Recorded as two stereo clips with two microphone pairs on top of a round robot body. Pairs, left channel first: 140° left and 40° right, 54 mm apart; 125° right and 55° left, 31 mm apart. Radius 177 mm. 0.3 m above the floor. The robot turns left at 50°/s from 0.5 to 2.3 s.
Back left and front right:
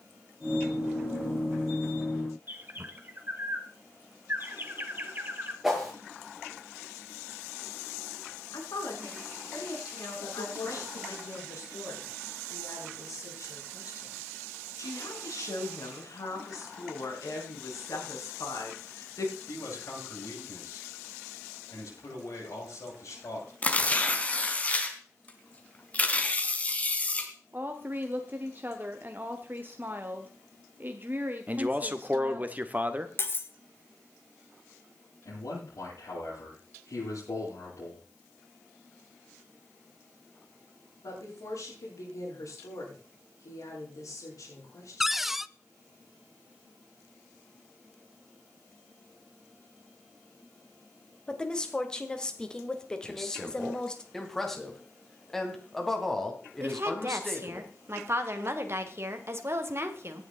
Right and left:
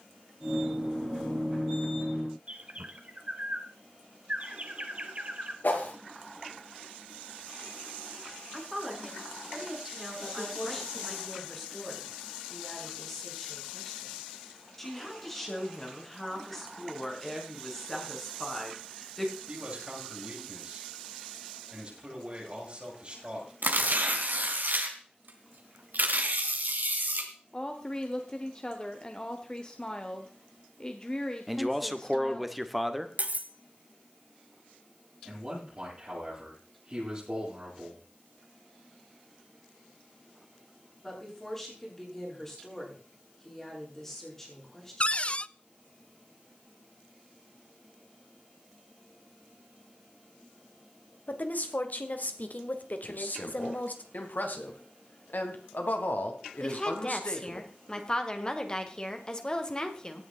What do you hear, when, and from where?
2.5 s a bird: 10° left, 1.5 m
5.6 s a whoosh: 125° right, 7.5 m
8.5 s a woman speaking: 145° left, 4.5 m
10.2 s a woman speaking: 155° left, 6.5 m
14.8 s a woman speaking: 155° left, 5 m
19.5 s a man speaking: 110° left, 9.5 m
23.6 s tearing paper: 75° left, 2.5 m
27.5 s a woman speaking: 65° right, 1.6 m
31.5 s a man speaking: 30° right, 1.8 m
33.2 s cutlery clinking: 90° left, 1.5 m
35.2 s a man speaking: 115° left, 9 m
41.0 s a woman speaking: 160° left, 7 m
45.0 s a cupboard door: 105° right, 0.6 m
51.3 s a woman speaking: 140° right, 2.5 m
53.0 s a man speaking: 135° right, 3 m
56.6 s a woman speaking: 60° right, 2.5 m